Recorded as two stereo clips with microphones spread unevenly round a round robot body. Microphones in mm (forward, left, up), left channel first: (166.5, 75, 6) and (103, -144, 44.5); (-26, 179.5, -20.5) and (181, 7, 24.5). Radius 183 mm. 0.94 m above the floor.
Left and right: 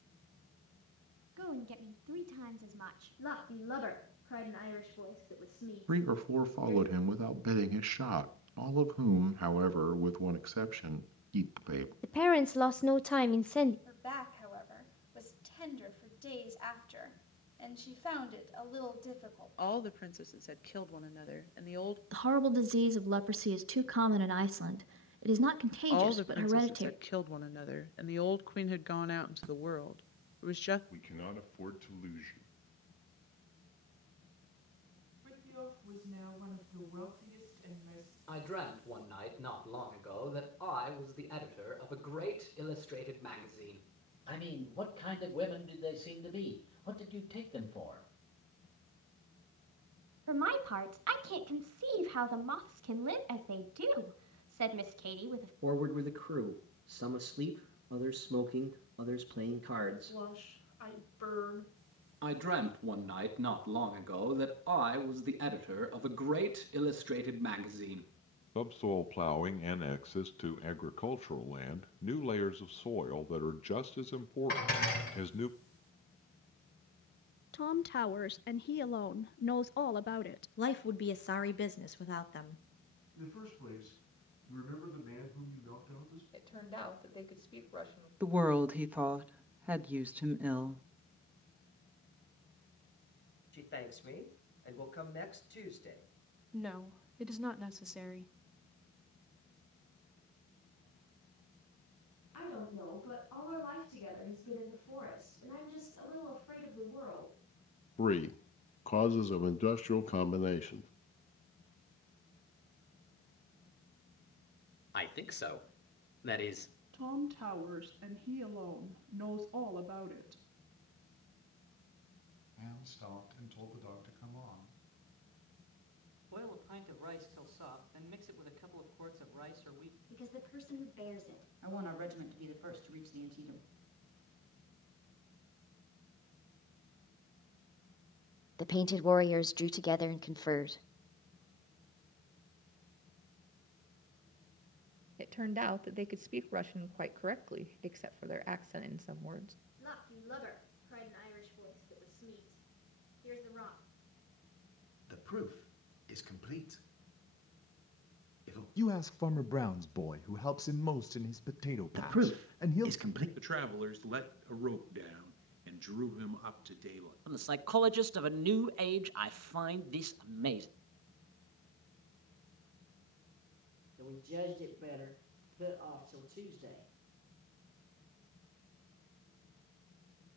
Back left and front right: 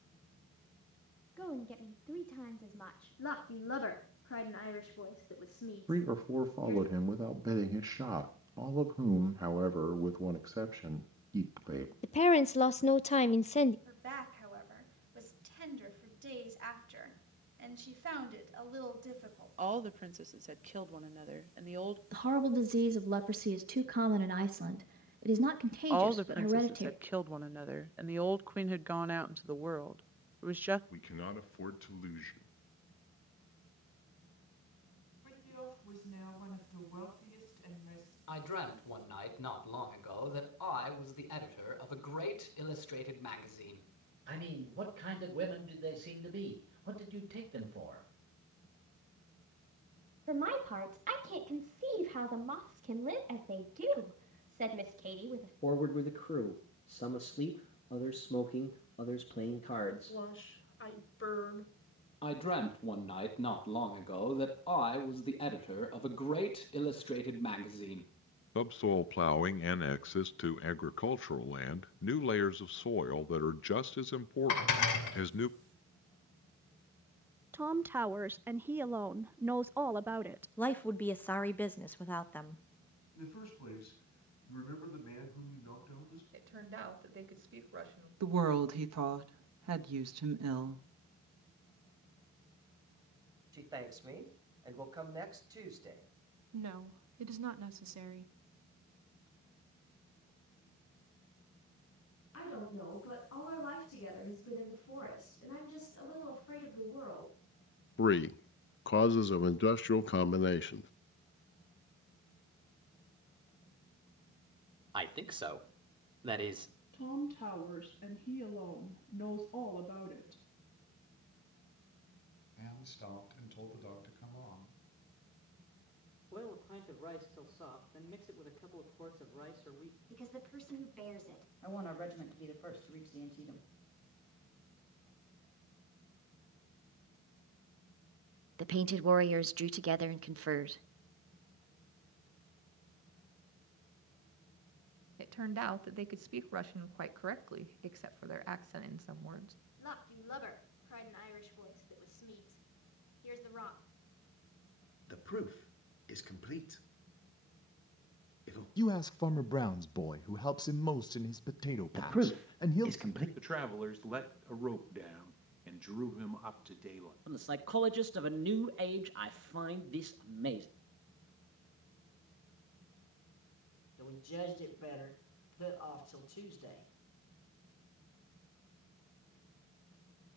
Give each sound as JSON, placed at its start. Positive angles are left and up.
{"t": 1.4, "sound": "a woman speaking", "azimuth_deg": -140, "distance_m": 1.5}
{"t": 3.2, "sound": "a woman speaking", "azimuth_deg": 110, "distance_m": 2.0}
{"t": 5.9, "sound": "a man speaking", "azimuth_deg": -120, "distance_m": 0.9}
{"t": 12.0, "sound": "a woman speaking", "azimuth_deg": 140, "distance_m": 0.5}
{"t": 13.8, "sound": "a woman speaking", "azimuth_deg": 5, "distance_m": 5.5}
{"t": 19.6, "sound": "a woman speaking", "azimuth_deg": 25, "distance_m": 1.2}
{"t": 22.1, "sound": "a woman speaking", "azimuth_deg": -105, "distance_m": 1.1}
{"t": 25.9, "sound": "a woman speaking", "azimuth_deg": 50, "distance_m": 0.7}
{"t": 30.9, "sound": "a man speaking", "azimuth_deg": 120, "distance_m": 1.5}
{"t": 35.2, "sound": "a woman speaking", "azimuth_deg": -170, "distance_m": 5.5}
{"t": 38.3, "sound": "a man speaking", "azimuth_deg": 160, "distance_m": 3.5}
{"t": 44.3, "sound": "a man speaking", "azimuth_deg": 10, "distance_m": 4.0}
{"t": 50.3, "sound": "a woman speaking", "azimuth_deg": -115, "distance_m": 1.6}
{"t": 55.6, "sound": "a man speaking", "azimuth_deg": -160, "distance_m": 1.1}
{"t": 59.9, "sound": "a woman speaking", "azimuth_deg": 95, "distance_m": 3.5}
{"t": 62.2, "sound": "a man speaking", "azimuth_deg": -155, "distance_m": 1.5}
{"t": 68.5, "sound": "a man speaking", "azimuth_deg": 125, "distance_m": 0.6}
{"t": 74.5, "sound": "dishes clattering", "azimuth_deg": 140, "distance_m": 3.0}
{"t": 77.5, "sound": "a woman speaking", "azimuth_deg": 50, "distance_m": 0.6}
{"t": 80.6, "sound": "a woman speaking", "azimuth_deg": 65, "distance_m": 1.0}
{"t": 83.2, "sound": "a man speaking", "azimuth_deg": 120, "distance_m": 7.0}
{"t": 86.3, "sound": "a woman speaking", "azimuth_deg": 5, "distance_m": 4.0}
{"t": 88.2, "sound": "a woman speaking", "azimuth_deg": -20, "distance_m": 1.6}
{"t": 93.5, "sound": "a man speaking", "azimuth_deg": 35, "distance_m": 5.5}
{"t": 96.5, "sound": "a woman speaking", "azimuth_deg": -15, "distance_m": 1.7}
{"t": 102.3, "sound": "a woman speaking", "azimuth_deg": 105, "distance_m": 7.5}
{"t": 108.0, "sound": "a man speaking", "azimuth_deg": 120, "distance_m": 0.6}
{"t": 114.9, "sound": "a man speaking", "azimuth_deg": 35, "distance_m": 2.5}
{"t": 116.9, "sound": "a woman speaking", "azimuth_deg": -160, "distance_m": 1.9}
{"t": 122.6, "sound": "a man speaking", "azimuth_deg": 90, "distance_m": 6.0}
{"t": 126.3, "sound": "a man speaking", "azimuth_deg": -140, "distance_m": 1.8}
{"t": 130.1, "sound": "a woman speaking", "azimuth_deg": 55, "distance_m": 10.0}
{"t": 131.6, "sound": "a woman speaking", "azimuth_deg": -145, "distance_m": 2.5}
{"t": 138.6, "sound": "a woman speaking", "azimuth_deg": 0, "distance_m": 0.9}
{"t": 145.2, "sound": "a woman speaking", "azimuth_deg": -50, "distance_m": 0.9}
{"t": 149.8, "sound": "a woman speaking", "azimuth_deg": 130, "distance_m": 2.5}
{"t": 155.1, "sound": "a man speaking", "azimuth_deg": 100, "distance_m": 2.5}
{"t": 158.8, "sound": "a man speaking", "azimuth_deg": 105, "distance_m": 0.7}
{"t": 161.9, "sound": "a man speaking", "azimuth_deg": -135, "distance_m": 1.1}
{"t": 163.4, "sound": "a man speaking", "azimuth_deg": -135, "distance_m": 1.1}
{"t": 167.3, "sound": "a man speaking", "azimuth_deg": -100, "distance_m": 0.8}
{"t": 174.0, "sound": "a man speaking", "azimuth_deg": -175, "distance_m": 2.5}